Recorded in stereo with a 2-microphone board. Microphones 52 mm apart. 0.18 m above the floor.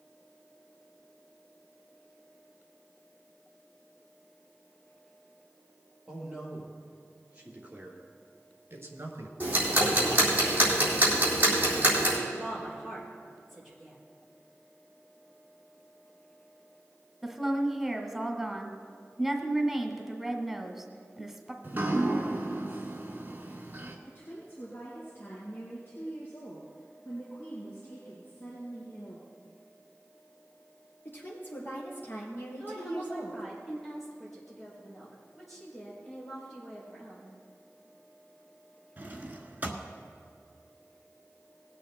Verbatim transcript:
Oh no, she declared. It's nothing. Law by heart, said Juliet. The flowing hair was all gone. Nothing remained but the red nose and the spark. The twins were by this time nearly two years old when the queen was taken suddenly ill. The twins were by this time nearly two years old. Lord cried and asked Bridget to go for the milk, which she did in a lofty way of her own.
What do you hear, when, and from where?
6.1 s a man speaking: 15° right (ahead or behind), 3.5 m; by 9.3 s 55° right (ahead or behind), 2.5 m
9.4 s ticking: 35° right (ahead or behind), 4 m
12.3 s a woman speaking: centre (ahead or behind), 4 m
17.2 s a woman speaking: 5° right (ahead or behind), 1.2 m
21.6 s dripping: 35° right (ahead or behind), 1.5 m
24.1 s a woman speaking: 35° left (ahead or behind), 3 m
31.1 s a woman speaking: 35° left (ahead or behind), 3 m
32.6 s a woman speaking: centre (ahead or behind), 5 m
39.0 s a drawer: 35° right (ahead or behind), 1.3 m